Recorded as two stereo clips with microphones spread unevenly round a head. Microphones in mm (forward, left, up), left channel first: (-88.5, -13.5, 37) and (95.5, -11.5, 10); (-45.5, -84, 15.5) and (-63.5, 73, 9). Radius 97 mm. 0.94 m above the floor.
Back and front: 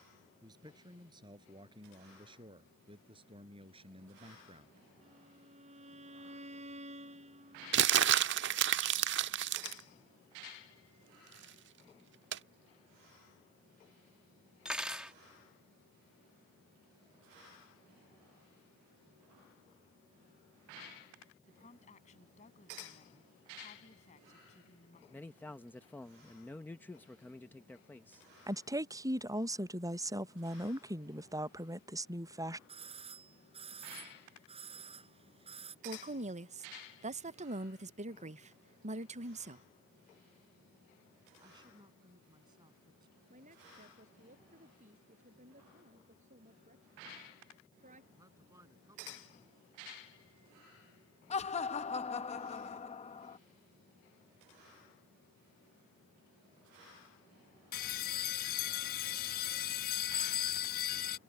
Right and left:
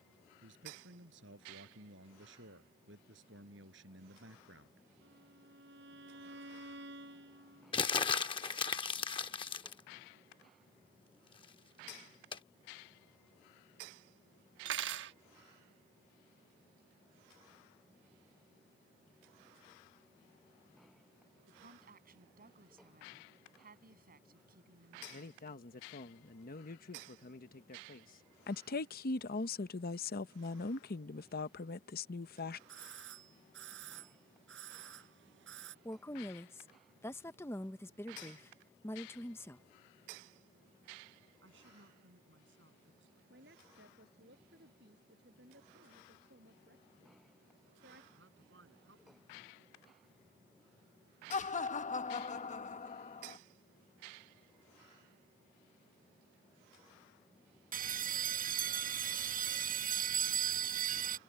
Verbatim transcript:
He was picturing himself walking along the shore, with the stormy ocean in the background. Many thousands had fallen, and no new troops were coming to take their place. And take heed also to thyself and thine own kingdom, if thou permit this new fashion. Poor Cornelius, thus left alone with his bitter grief, muttered to himself. I should not grieve myself, but my next step was to look for the thief which had been the cause of so much wretchedness. For I thought to find a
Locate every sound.
0.4 s a man speaking: 70° left; by 4.9 s 60° left
5.0 s a violin: 60° left
7.7 s crumpling: 25° right
14.7 s cutlery clinking: 85° left
21.5 s a woman speaking: 125° left
25.1 s a man speaking: 95° right
28.5 s a woman speaking: 65° right
32.7 s a doorbell: 65° left
35.9 s a woman speaking: 10° right
41.4 s a woman speaking: 70° left
43.3 s a woman speaking: 55° left
48.1 s a man speaking: 75° left
51.3 s laughter: 120° right
57.7 s a bell: 135° left